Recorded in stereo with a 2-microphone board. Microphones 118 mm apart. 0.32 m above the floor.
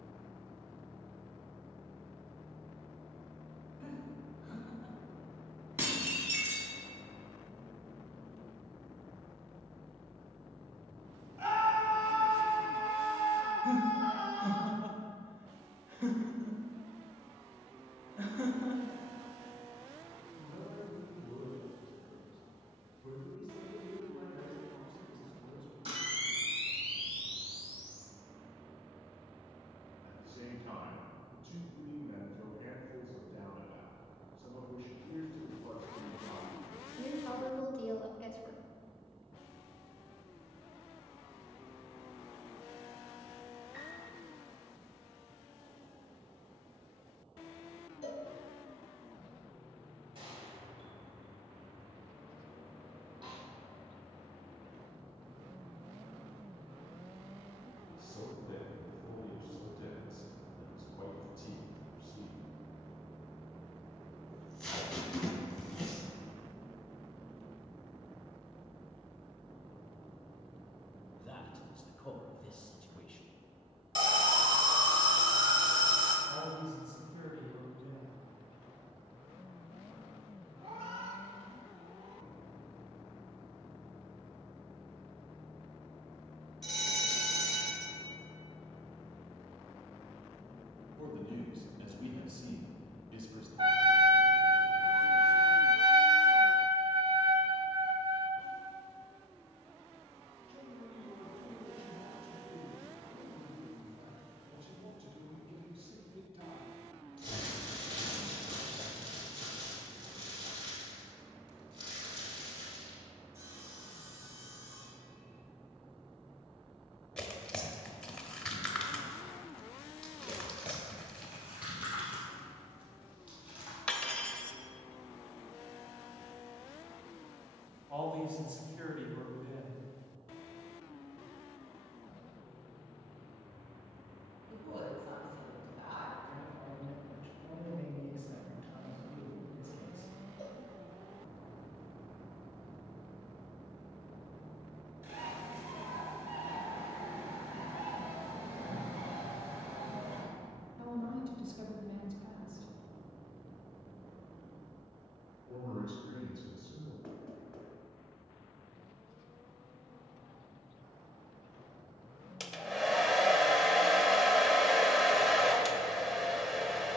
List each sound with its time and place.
3.8 s laughter: 15° left (ahead or behind), 1.3 m; by 6.4 s 10° right (ahead or behind), 3 m
5.8 s dishes clattering: 20° right (ahead or behind), 1.5 m
11.4 s a scream: 20° right (ahead or behind), 1.8 m
13.6 s laughter: 20° right (ahead or behind), 0.9 m
20.3 s a man speaking: 10° right (ahead or behind), 2.5 m
25.9 s a camera shutter: 55° right (ahead or behind), 1.8 m
30.0 s a man speaking: 55° right (ahead or behind), 2.5 m
37.0 s a woman speaking: 10° left (ahead or behind), 0.9 m
43.7 s a piano: 10° right (ahead or behind), 1.7 m
48.0 s a cowbell: 65° left (ahead or behind), 0.7 m
50.1 s a gunshot: 45° right (ahead or behind), 2 m
53.2 s a snare drum: 40° right (ahead or behind), 2.5 m
57.8 s a man speaking: 25° left (ahead or behind), 1.5 m
64.3 s tape being pulled: 5° left (ahead or behind), 2 m
71.2 s a man speaking: 10° left (ahead or behind), 0.9 m
74.0 s an alarm: 45° right (ahead or behind), 0.9 m
76.3 s a man speaking: 40° right (ahead or behind), 3 m
80.6 s a cat meowing: 55° right (ahead or behind), 0.8 m
86.6 s a bell: centre (ahead or behind), 2.5 m
91.0 s a man speaking: 50° right (ahead or behind), 1.3 m
93.6 s a trumpet: 40° right (ahead or behind), 0.8 m
100.5 s a man speaking: 55° right (ahead or behind), 2 m
107.2 s crumpling: 45° right (ahead or behind), 2.5 m
113.3 s sawing: 25° right (ahead or behind), 2 m
117.2 s tearing paper: 5° left (ahead or behind), 0.9 m
120.2 s tearing paper: 15° right (ahead or behind), 3 m
123.9 s cutlery clinking: 10° left (ahead or behind), 0.6 m
127.9 s a man speaking: 10° right (ahead or behind), 1.5 m
134.5 s a woman speaking: 55° right (ahead or behind), 2.5 m
136.2 s a man speaking: 15° left (ahead or behind), 2.5 m
140.4 s a cowbell: 30° left (ahead or behind), 1.1 m
145.0 s a bird: 20° right (ahead or behind), 1.9 m
150.8 s a woman speaking: 50° right (ahead or behind), 1.5 m
155.5 s a man speaking: 40° right (ahead or behind), 3 m
157.0 s knocking: 5° left (ahead or behind), 1.5 m
162.4 s a hair dryer: centre (ahead or behind), 0.6 m